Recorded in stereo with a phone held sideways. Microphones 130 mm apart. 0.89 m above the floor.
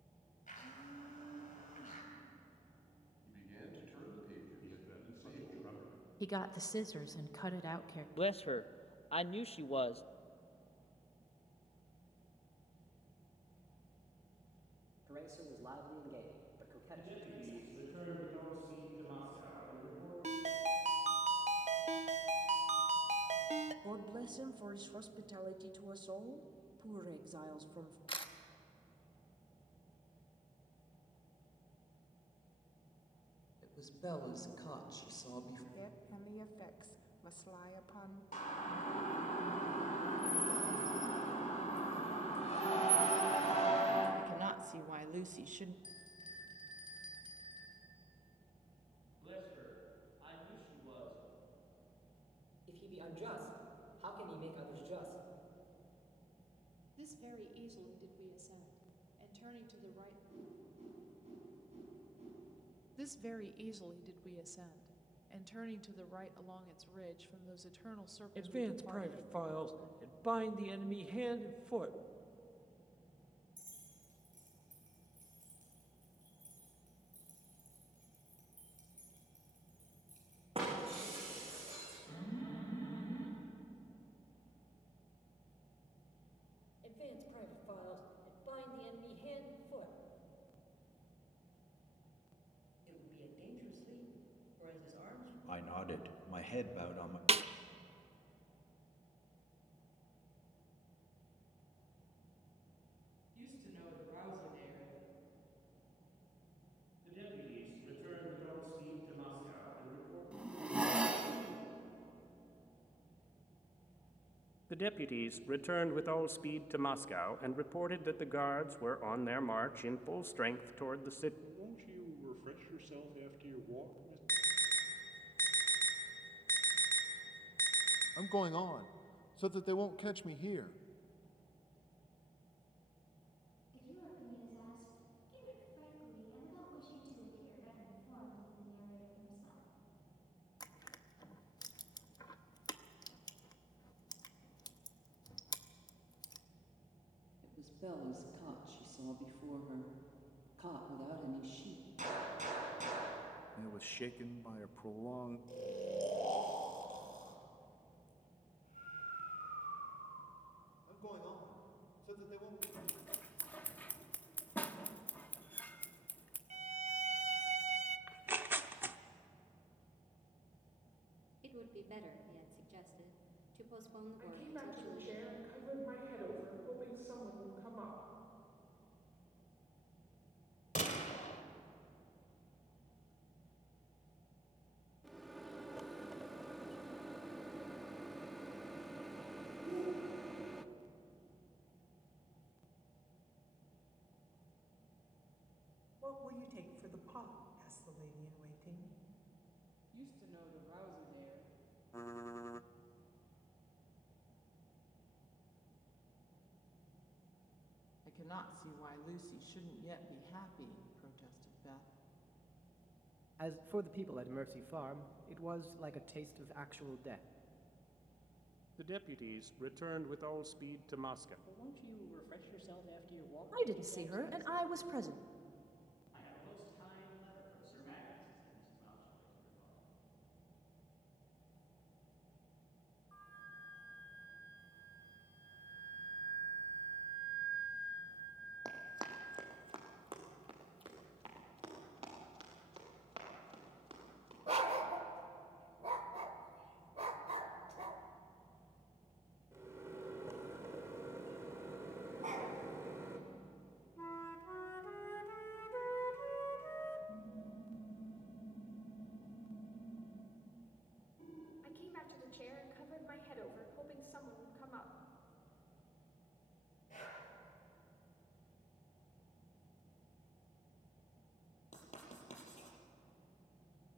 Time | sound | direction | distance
0.5 | a blender | 80° left | 5.5 m
3.2 | a man speaking | 10° right (ahead or behind) | 7.5 m
4.6 | a man speaking | 25° left (ahead or behind) | 2 m
6.2 | a woman speaking | 25° left (ahead or behind) | 0.9 m
8.2 | a man speaking | 50° left (ahead or behind) | 0.5 m
15.1 | a man speaking | 25° right (ahead or behind) | 1.9 m
16.9 | a man speaking | 65° right (ahead or behind) | 6 m
20.2 | a ringtone | 60° right (ahead or behind) | 0.9 m
23.8 | a woman speaking | 35° right (ahead or behind) | 1.4 m
28.1 | a camera shutter | 40° left (ahead or behind) | 1.2 m
33.6 | a woman speaking | 30° left (ahead or behind) | 3 m
35.7 | a woman speaking | 35° left (ahead or behind) | 1.3 m
38.3 | a siren | 80° left | 3 m
44.2 | a woman speaking | 70° right (ahead or behind) | 0.8 m
45.8 | a bell | 40° right (ahead or behind) | 3.5 m
49.2 | a man speaking | 40° right (ahead or behind) | 8 m
52.7 | a man speaking | 55° right (ahead or behind) | 3.5 m
57.0 | a woman speaking | 55° right (ahead or behind) | 2.5 m
60.3 | a whoosh | 55° right (ahead or behind) | 9.5 m
63.0 | a woman speaking | centre (ahead or behind) | 1.0 m
68.3 | a man speaking | 5° right (ahead or behind) | 1.2 m
73.6 | keys jangling | 80° right | 8.5 m
80.5 | breaking glass | 45° right (ahead or behind) | 9 m
82.1 | an alarm | 25° left (ahead or behind) | 7 m
86.8 | a man speaking | 60° left (ahead or behind) | 3 m
92.9 | a woman speaking | 85° right | 5 m
95.5 | a man speaking | 60° left (ahead or behind) | 1.4 m
97.3 | a snare drum | 50° right (ahead or behind) | 0.6 m
103.3 | a woman speaking | 75° right (ahead or behind) | 8.5 m
107.0 | a man speaking | 80° right | 8 m
110.3 | a zipper | 10° right (ahead or behind) | 2.5 m
114.7 | a man speaking | 15° left (ahead or behind) | 0.8 m
121.4 | a man speaking | 65° right (ahead or behind) | 1.9 m
124.3 | an alarm | 20° left (ahead or behind) | 2.5 m
128.2 | a man speaking | 40° left (ahead or behind) | 0.5 m
133.7 | a woman speaking | 35° left (ahead or behind) | 9 m
140.6 | crushing | 30° left (ahead or behind) | 0.8 m
147.4 | a woman speaking | 60° right (ahead or behind) | 1.9 m
152.0 | a gunshot | 70° right (ahead or behind) | 6.5 m
153.6 | a man speaking | 15° left (ahead or behind) | 0.7 m
155.5 | snoring | 85° left | 4 m
160.9 | a man speaking | 80° left | 3.5 m
162.6 | scissors | 15° left (ahead or behind) | 1.1 m
166.5 | a violin | 60° right (ahead or behind) | 0.8 m
168.1 | tearing paper | 15° right (ahead or behind) | 0.8 m
171.4 | a woman speaking | 65° right (ahead or behind) | 2 m
174.2 | a woman speaking | 15° right (ahead or behind) | 3.5 m
180.8 | a gunshot | 70° left (ahead or behind) | 1.8 m
185.0 | a microwave | centre (ahead or behind) | 1.0 m
189.7 | a shout | 30° right (ahead or behind) | 2.5 m
196.0 | a woman speaking | 20° right (ahead or behind) | 3 m
199.9 | a woman speaking | 35° right (ahead or behind) | 2 m
201.9 | typing on a keyboard | 20° left (ahead or behind) | 0.5 m
208.1 | a woman speaking | 30° left (ahead or behind) | 1.4 m
213.4 | a man speaking | 15° right (ahead or behind) | 0.7 m
218.8 | a man speaking | 30° right (ahead or behind) | 0.5 m
221.5 | a man speaking | 35° left (ahead or behind) | 2 m
223.5 | a woman speaking | 25° right (ahead or behind) | 1.1 m
226.1 | a man speaking | 20° left (ahead or behind) | 9 m
233.1 | a flute | 15° left (ahead or behind) | 4 m
238.7 | running footsteps | 30° right (ahead or behind) | 1.8 m
244.5 | a dog barking | 55° right (ahead or behind) | 1.6 m
249.5 | a microwave | 20° right (ahead or behind) | 3 m
252.2 | a dog barking | 70° right (ahead or behind) | 4 m
254.0 | a flute | 20° left (ahead or behind) | 1.7 m
257.1 | typing on a keyboard | 65° left (ahead or behind) | 5 m
261.6 | a woman speaking | 15° left (ahead or behind) | 3.5 m
266.9 | breathing | 75° left (ahead or behind) | 7 m
271.7 | writing | 65° left (ahead or behind) | 4.5 m